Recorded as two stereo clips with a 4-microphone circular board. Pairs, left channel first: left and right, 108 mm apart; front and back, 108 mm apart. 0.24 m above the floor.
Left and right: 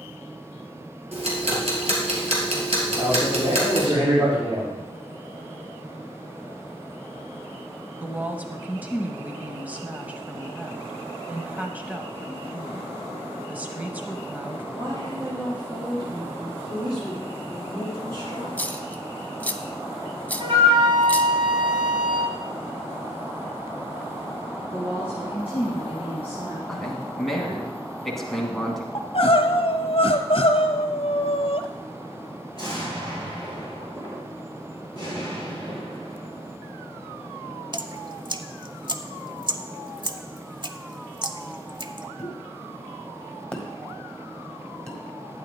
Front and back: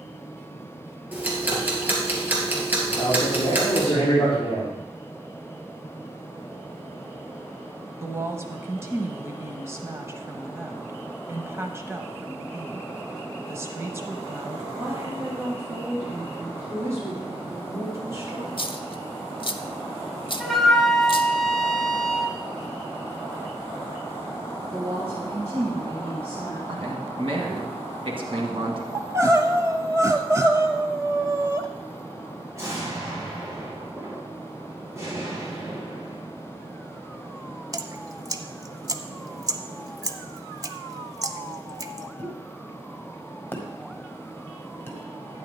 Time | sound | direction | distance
1.1 | ticking | 105° right | 2.5 m
2.9 | a man speaking | 60° right | 5 m
8.0 | a woman speaking | 150° right | 1.0 m
14.7 | a woman speaking | 120° right | 5.5 m
18.6 | a dropped coin | 20° left | 0.5 m
20.4 | a flute | 85° right | 1.1 m
24.7 | a woman speaking | 160° right | 4.5 m
26.7 | a man speaking | 175° left | 1.8 m
28.9 | crying | 120° left | 0.8 m
32.5 | an explosion | 120° right | 5.5 m
37.7 | dripping | 130° right | 0.5 m
42.2 | a pop | 20° left | 1.5 m